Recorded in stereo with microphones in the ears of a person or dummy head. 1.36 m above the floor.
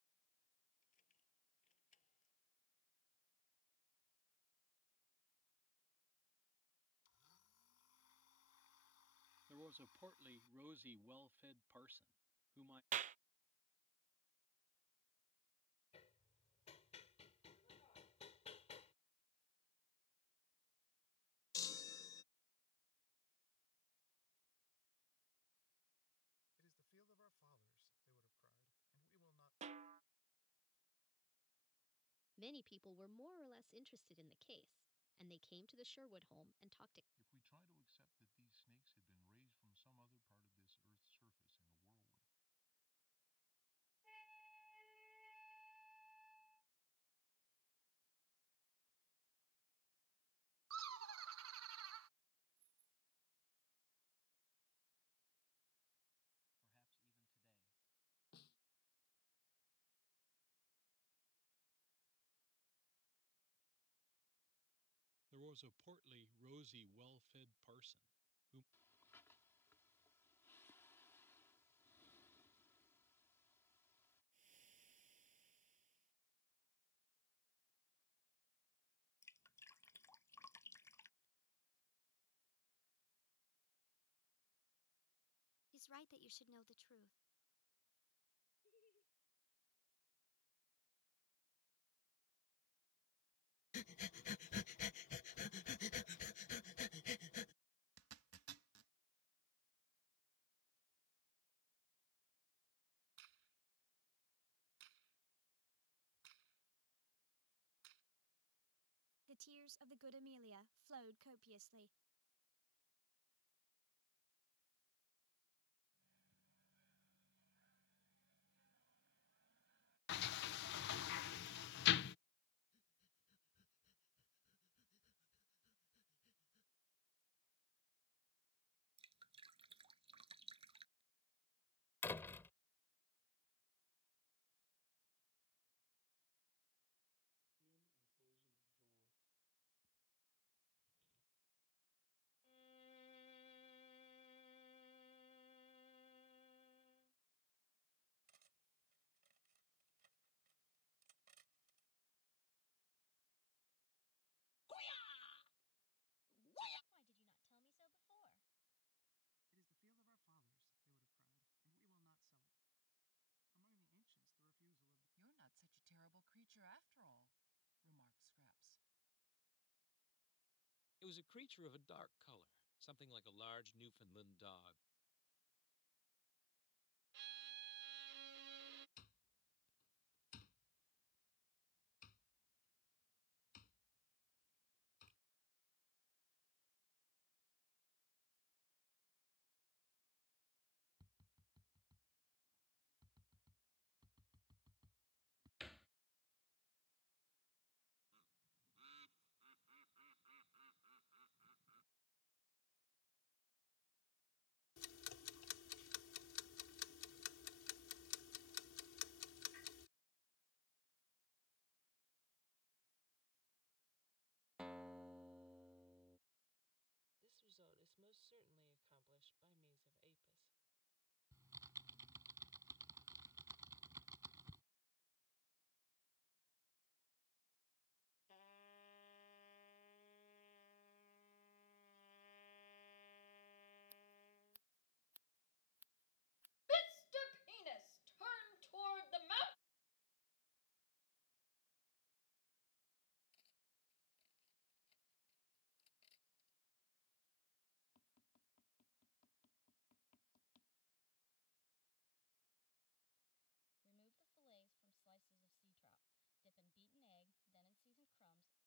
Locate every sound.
0.8 s keys jangling: 40° left (ahead or behind)
7.0 s a blender: 80° left
9.5 s a man speaking: 10° right (ahead or behind)
12.9 s a clap: 40° right (ahead or behind)
15.9 s hammering: 30° left (ahead or behind)
21.5 s a chime: 20° left (ahead or behind)
26.6 s a man speaking: 80° left
29.6 s a snare drum: 40° right (ahead or behind)
32.4 s a woman speaking: centre (ahead or behind)
37.2 s a man speaking: 10° right (ahead or behind)
44.0 s a flute: 5° right (ahead or behind)
50.7 s laughter: 70° right (ahead or behind)
52.6 s keys jangling: 75° right (ahead or behind)
56.6 s a man speaking: centre (ahead or behind)
58.3 s a snare drum: 55° left (ahead or behind)
65.3 s a man speaking: 40° right (ahead or behind)
68.7 s breathing: 10° left (ahead or behind)
74.3 s frying: 40° right (ahead or behind)
79.2 s dripping: 15° left (ahead or behind)
85.7 s a woman speaking: 85° left
88.6 s laughter: 45° left (ahead or behind)
93.7 s breathing: 45° left (ahead or behind)
98.0 s a zipper: 85° right
103.2 s a crack: 70° right (ahead or behind)
109.3 s a woman speaking: 80° right
115.9 s a microwave: 65° right (ahead or behind)
120.1 s a sliding door: 60° left (ahead or behind)
122.7 s breathing: 40° left (ahead or behind)
129.0 s dripping: 30° right (ahead or behind)
132.0 s a door slam: 10° left (ahead or behind)
137.6 s a drawer: 35° right (ahead or behind)
142.4 s a violin: 30° left (ahead or behind)
148.3 s cutlery clinking: 50° right (ahead or behind)
154.7 s a shout: 30° left (ahead or behind)
156.9 s a woman speaking: 35° left (ahead or behind)
159.5 s a man speaking: 60° right (ahead or behind)
165.2 s a woman speaking: 70° right (ahead or behind)
171.0 s a man speaking: 30° left (ahead or behind)
177.1 s a violin: 55° right (ahead or behind)
179.0 s an alarm clock: 45° left (ahead or behind)
185.1 s a finger snap: 40° right (ahead or behind)
191.0 s tapping: 25° right (ahead or behind)
195.6 s a thud: 5° right (ahead or behind)
198.1 s a bird: 35° right (ahead or behind)
204.8 s ticking: 75° left (ahead or behind)
214.6 s a guitar: 5° right (ahead or behind)
217.2 s a woman speaking: 35° right (ahead or behind)
221.3 s typing on a keyboard: 20° right (ahead or behind)
228.3 s a trumpet: 40° left (ahead or behind)
233.9 s scissors: 15° right (ahead or behind)
236.7 s a shout: 40° left (ahead or behind)
243.3 s cutlery clinking: 30° left (ahead or behind)
247.9 s tapping: 50° left (ahead or behind)
253.8 s a woman speaking: 35° left (ahead or behind)